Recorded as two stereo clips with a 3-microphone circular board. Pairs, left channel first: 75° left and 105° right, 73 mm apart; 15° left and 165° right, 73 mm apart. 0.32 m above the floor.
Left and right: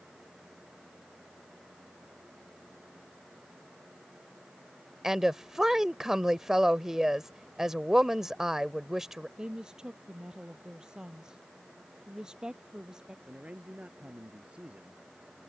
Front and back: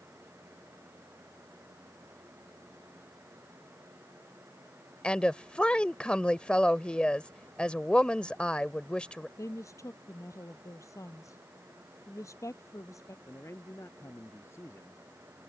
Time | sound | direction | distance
5.0 | a woman speaking | 35° right | ?
9.4 | a woman speaking | 25° right | ?
13.3 | a man speaking | 35° right | ?